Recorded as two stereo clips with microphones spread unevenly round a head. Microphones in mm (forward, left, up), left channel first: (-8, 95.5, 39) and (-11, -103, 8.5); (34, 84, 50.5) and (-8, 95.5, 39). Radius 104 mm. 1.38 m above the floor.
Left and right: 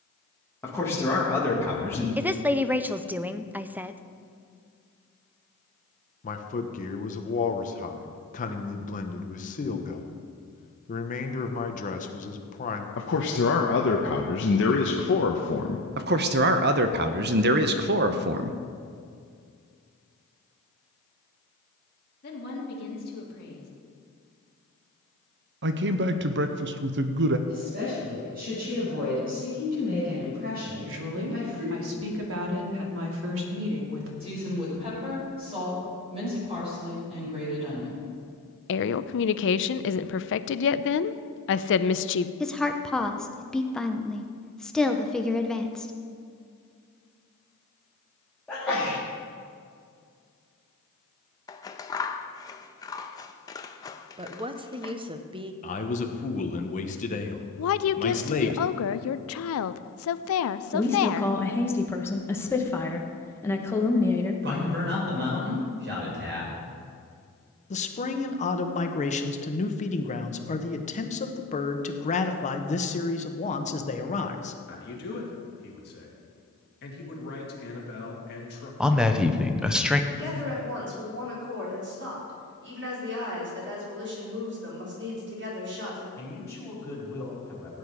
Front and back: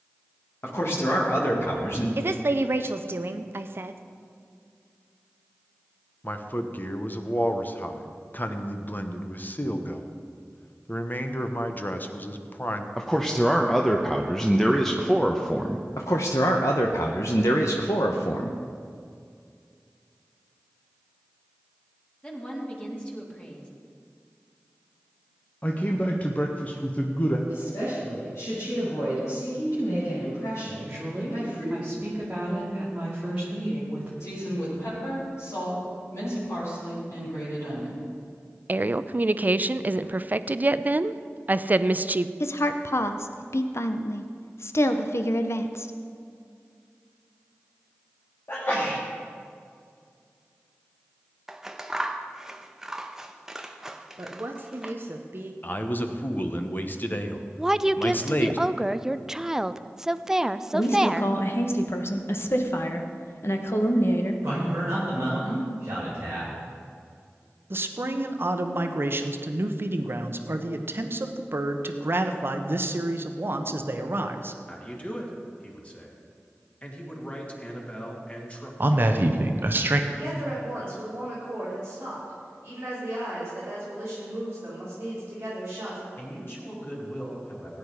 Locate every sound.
0.6 s a man speaking: 10° left, 2 m
2.2 s a woman speaking: 170° right, 0.6 m
6.2 s a man speaking: 35° left, 1.2 m
13.0 s a man speaking: 60° left, 0.9 m
16.0 s a man speaking: 45° right, 0.7 m
22.2 s a woman speaking: 45° left, 3 m
25.6 s a man speaking: 85° right, 0.8 m
27.5 s a woman speaking: 40° right, 5.5 m
30.8 s a woman speaking: 110° right, 2.5 m
34.2 s a woman speaking: 25° right, 5.5 m
38.7 s a woman speaking: 105° left, 0.5 m
42.4 s a woman speaking: straight ahead, 0.7 m
48.5 s a sneeze: 5° left, 2.5 m
51.5 s scissors: 65° left, 0.6 m
54.2 s a woman speaking: 155° right, 0.9 m
55.6 s a man speaking: 30° left, 1.2 m
57.6 s a woman speaking: 90° left, 0.6 m
60.7 s a woman speaking: 10° left, 1.2 m
64.4 s a man speaking: 130° right, 5 m
67.7 s a man speaking: 145° left, 1.1 m
74.7 s a man speaking: 45° left, 2.5 m
78.8 s a man speaking: 175° right, 1.0 m
80.1 s a woman speaking: 120° right, 4.5 m
86.2 s a man speaking: 10° left, 5 m